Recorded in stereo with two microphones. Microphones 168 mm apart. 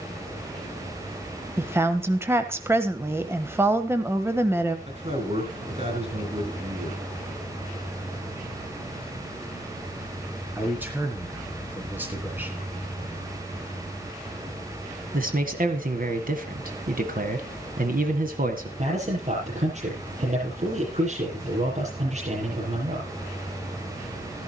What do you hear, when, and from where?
1.6 s a woman speaking: 15° right (ahead or behind), 0.9 m
4.9 s a man speaking: 45° right (ahead or behind), 4.5 m
10.6 s a man speaking: 10° right (ahead or behind), 3 m
15.1 s a man speaking: 60° right (ahead or behind), 1.7 m
18.8 s a man speaking: 45° right (ahead or behind), 6 m